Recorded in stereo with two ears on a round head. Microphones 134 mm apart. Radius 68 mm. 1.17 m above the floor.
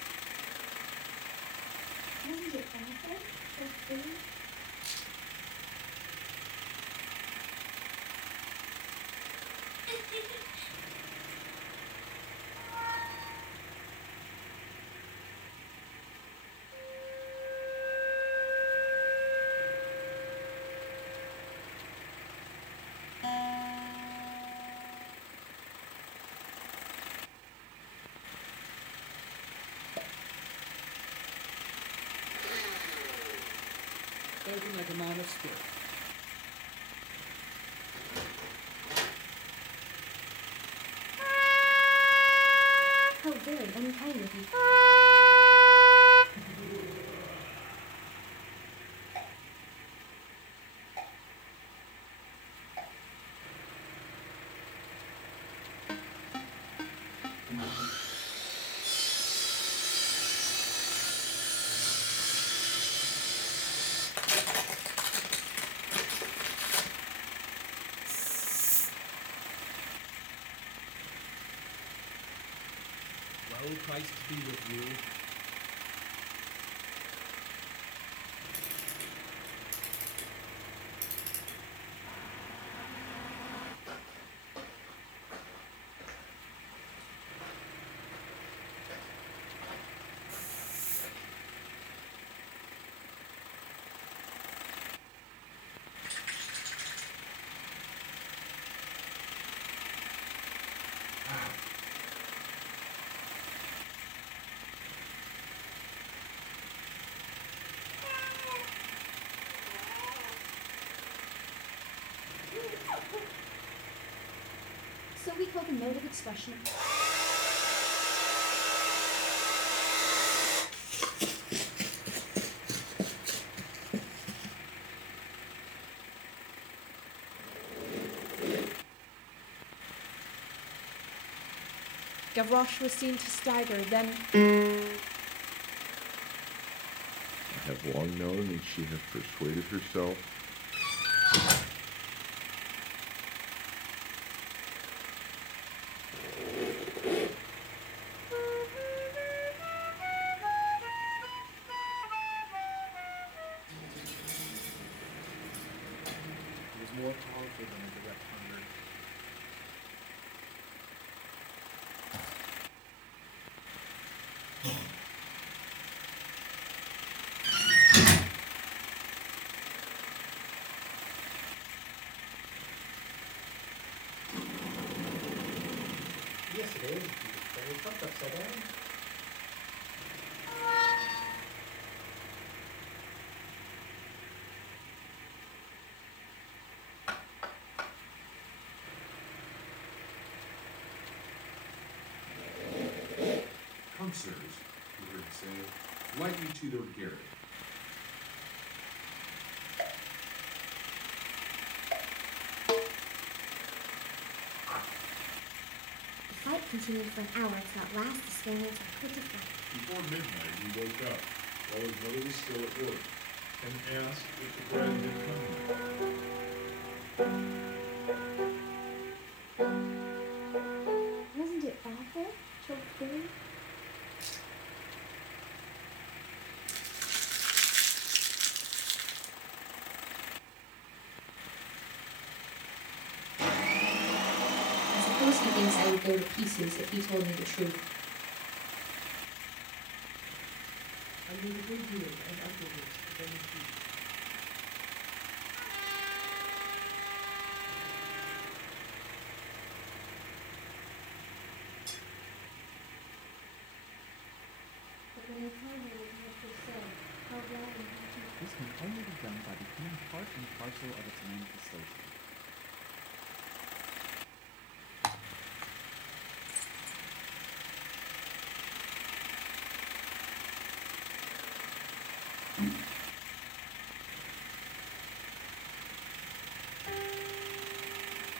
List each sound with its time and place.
2.2 s a woman speaking: 60° right (ahead or behind), 6.5 m
4.8 s a crack: 65° right (ahead or behind), 5.5 m
9.9 s a giggle: 65° right (ahead or behind), 7 m
12.6 s a squeak: 15° right (ahead or behind), 0.7 m
16.7 s a flute: 65° right (ahead or behind), 6 m
23.2 s a guitar: 80° left, 2 m
30.0 s a pop: 35° right (ahead or behind), 0.6 m
32.3 s a blender: 75° right (ahead or behind), 2.5 m
34.5 s a man speaking: 40° right (ahead or behind), 0.9 m
38.0 s a sliding door: 25° right (ahead or behind), 1.9 m
41.2 s a trumpet: centre (ahead or behind), 0.6 m
43.2 s a woman speaking: 10° right (ahead or behind), 0.9 m
44.5 s a trumpet: 25° right (ahead or behind), 0.5 m
46.3 s laughter: 75° right (ahead or behind), 5 m
49.1 s a pop: 25° right (ahead or behind), 3.5 m
55.9 s a ringtone: 5° left (ahead or behind), 0.7 m
57.5 s sawing: 30° right (ahead or behind), 4 m
64.2 s tearing paper: 15° left (ahead or behind), 1.1 m
68.1 s a hiss: 20° right (ahead or behind), 0.5 m
73.5 s a man speaking: 70° left (ahead or behind), 1.2 m
78.5 s a camera shutter: 75° right (ahead or behind), 4 m
82.1 s a bird: 15° left (ahead or behind), 0.8 m
83.9 s footsteps: centre (ahead or behind), 3 m; by 91.2 s 35° right (ahead or behind), 7.5 m
90.3 s a hiss: 80° right, 2.5 m
96.0 s a rattle: 35° right (ahead or behind), 7.5 m
101.2 s a gasp: 25° right (ahead or behind), 4 m
107.9 s a cat meowing: 45° right (ahead or behind), 6 m
112.5 s laughter: 30° left (ahead or behind), 1.8 m
115.2 s a woman speaking: 30° left (ahead or behind), 0.9 m
116.7 s a hair dryer: 20° right (ahead or behind), 5 m
120.7 s running footsteps: 5° left (ahead or behind), 2 m; by 124.5 s 45° right (ahead or behind), 1.8 m
127.3 s a squeak: 55° right (ahead or behind), 6 m
132.3 s a woman speaking: 65° left (ahead or behind), 0.6 m
134.3 s a piano: 50° right (ahead or behind), 0.7 m
137.5 s a man speaking: 10° right (ahead or behind), 0.5 m
140.7 s a door slam: 35° left (ahead or behind), 1.9 m
146.1 s a squeak: 10° left (ahead or behind), 1.2 m
148.3 s a flute: 5° right (ahead or behind), 0.8 m
153.7 s a dropped coin: 60° right (ahead or behind), 6 m
156.7 s a man speaking: 65° right (ahead or behind), 1.0 m
162.1 s a gunshot: 30° left (ahead or behind), 1.5 m
164.6 s a clunk: 40° right (ahead or behind), 7 m
167.4 s a door slam: 75° right (ahead or behind), 4.5 m
174.3 s a sliding door: 10° left (ahead or behind), 0.5 m
176.5 s a man speaking: 30° right (ahead or behind), 3.5 m
180.5 s a squeak: 35° left (ahead or behind), 0.5 m
187.1 s knocking: 10° left (ahead or behind), 4 m
192.3 s a squeak: 55° right (ahead or behind), 3 m
193.9 s a man speaking: 5° left (ahead or behind), 3.5 m
199.8 s a pop: 75° right (ahead or behind), 1.6 m
202.7 s a snare drum: 30° left (ahead or behind), 0.6 m
204.7 s a whoosh: centre (ahead or behind), 4.5 m
206.3 s a woman speaking: 65° right (ahead or behind), 1.4 m
209.7 s a man speaking: 65° right (ahead or behind), 4.5 m
214.7 s a piano: 75° right (ahead or behind), 3 m
221.3 s a woman speaking: 5° left (ahead or behind), 0.8 m
224.2 s a crack: 55° right (ahead or behind), 4 m
226.7 s crumpling: 85° right, 1.1 m
233.4 s a blender: 50° right (ahead or behind), 5 m
234.9 s a woman speaking: 45° right (ahead or behind), 6 m
241.3 s a woman speaking: 60° right (ahead or behind), 7 m
245.5 s a trumpet: 50° right (ahead or behind), 4.5 m
251.9 s cutlery clinking: 30° right (ahead or behind), 4 m
255.2 s a woman speaking: 60° right (ahead or behind), 2 m
258.4 s a man speaking: 5° right (ahead or behind), 0.7 m
265.0 s typing on a keyboard: 20° right (ahead or behind), 0.6 m
266.5 s keys jangling: 85° left, 2.5 m
272.6 s knocking: 65° right (ahead or behind), 6 m
276.9 s a piano: 80° left, 2.5 m